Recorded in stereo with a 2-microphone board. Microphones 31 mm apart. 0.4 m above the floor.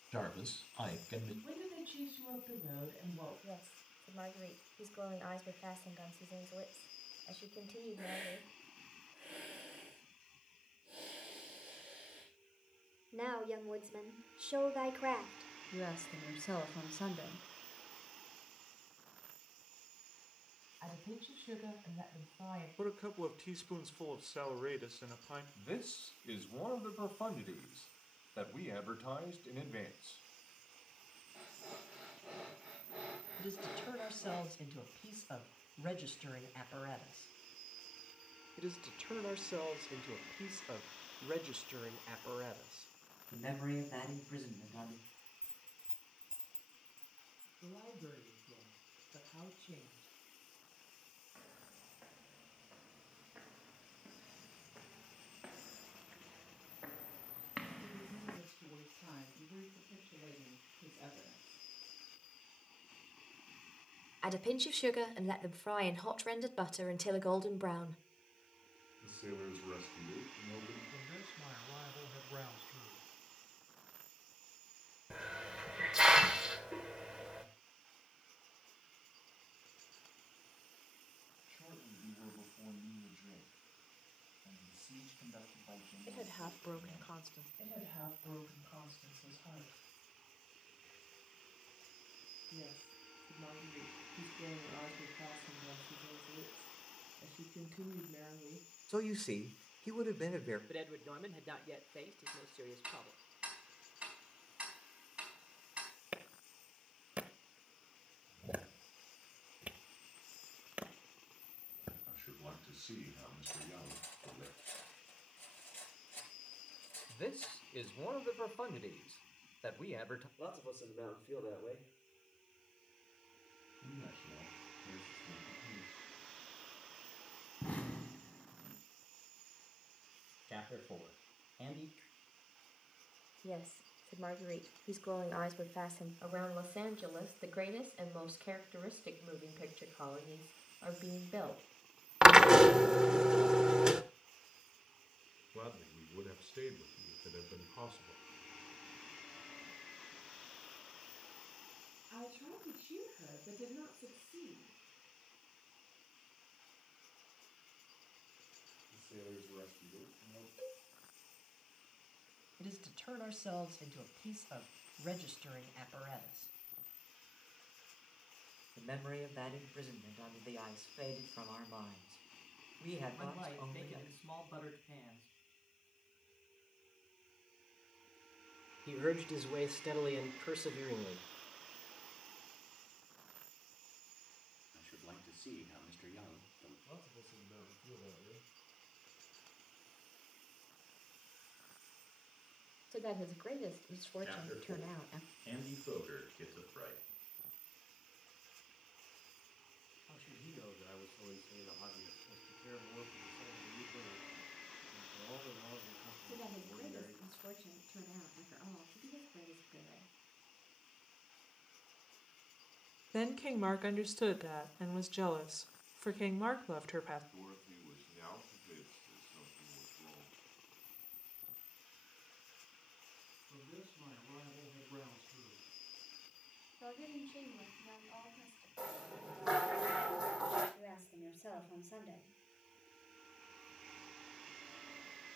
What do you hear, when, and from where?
0.1 s a man speaking: 30° left (ahead or behind), 2 m
1.4 s a woman speaking: 50° right (ahead or behind), 6.5 m
3.4 s a woman speaking: 10° left (ahead or behind), 1.6 m
8.0 s a hiss: 30° right (ahead or behind), 9 m
13.1 s a woman speaking: 35° right (ahead or behind), 1.1 m
15.7 s a woman speaking: 35° left (ahead or behind), 1.2 m
20.8 s a woman speaking: 60° right (ahead or behind), 2 m
22.8 s a man speaking: 15° right (ahead or behind), 0.9 m
25.6 s a man speaking: 45° left (ahead or behind), 1.9 m
31.3 s breathing: 15° right (ahead or behind), 8 m
33.4 s a man speaking: 35° left (ahead or behind), 1.9 m
38.6 s a man speaking: 30° right (ahead or behind), 0.9 m
43.3 s a man speaking: 70° left (ahead or behind), 3.5 m
45.0 s a bell: 25° left (ahead or behind), 0.9 m
47.6 s a woman speaking: 75° left (ahead or behind), 5.5 m
51.4 s footsteps: 30° right (ahead or behind), 6 m; by 58.4 s 35° left (ahead or behind), 1.1 m
57.8 s a woman speaking: 55° right (ahead or behind), 9.5 m
64.2 s a woman speaking: 10° left (ahead or behind), 0.9 m
69.0 s a man speaking: 45° right (ahead or behind), 3 m
70.9 s a man speaking: 25° right (ahead or behind), 1.4 m
75.1 s a hiss: 20° right (ahead or behind), 1.4 m
81.5 s a man speaking: 20° right (ahead or behind), 2.5 m
86.1 s a woman speaking: 40° left (ahead or behind), 0.9 m
87.6 s a woman speaking: 45° right (ahead or behind), 8.5 m
92.5 s a woman speaking: 60° right (ahead or behind), 3.5 m
98.9 s a man speaking: 20° left (ahead or behind), 1.0 m
100.7 s a man speaking: 20° right (ahead or behind), 0.9 m
102.3 s ticking: 35° right (ahead or behind), 4 m
106.1 s a clap: 50° right (ahead or behind), 0.9 m
112.1 s a man speaking: 10° right (ahead or behind), 7 m
113.5 s cutlery clinking: 85° left, 5.5 m
117.1 s a man speaking: 45° left (ahead or behind), 1.0 m
120.4 s a man speaking: 75° left (ahead or behind), 7 m
123.8 s a man speaking: 50° right (ahead or behind), 9 m
127.6 s an explosion: 55° left (ahead or behind), 2 m
130.5 s a man speaking: 20° right (ahead or behind), 1.7 m
132.0 s a finger snap: 5° right (ahead or behind), 7.5 m
133.4 s a woman speaking: 30° left (ahead or behind), 1.2 m
136.2 s a woman speaking: 45° right (ahead or behind), 1.5 m
142.2 s a drill: 20° right (ahead or behind), 0.7 m
145.5 s a man speaking: 30° right (ahead or behind), 1.7 m
152.1 s a woman speaking: 55° right (ahead or behind), 6.5 m
158.9 s a man speaking: 30° right (ahead or behind), 9 m
160.6 s a cowbell: 55° right (ahead or behind), 2.5 m
162.6 s a man speaking: 25° right (ahead or behind), 1.7 m
168.8 s a man speaking: 25° right (ahead or behind), 1.9 m
173.2 s a man speaking: 70° left (ahead or behind), 4 m
178.9 s a man speaking: 25° right (ahead or behind), 1.2 m
184.7 s a man speaking: 75° left (ahead or behind), 7 m
186.8 s a man speaking: 80° left, 7.5 m
192.9 s a woman speaking: 35° left (ahead or behind), 1.8 m
194.2 s a man speaking: 25° left (ahead or behind), 5.5 m
200.1 s a man speaking: 65° left (ahead or behind), 3 m
206.3 s a woman speaking: 5° left (ahead or behind), 4 m
213.1 s a woman speaking: 10° right (ahead or behind), 0.9 m
217.3 s a man speaking: 55° left (ahead or behind), 4 m
223.5 s a man speaking: 50° right (ahead or behind), 5 m
226.8 s a woman speaking: 55° left (ahead or behind), 3 m
228.8 s a rattle: 15° right (ahead or behind), 9.5 m
230.8 s a woman speaking: 75° left (ahead or behind), 7 m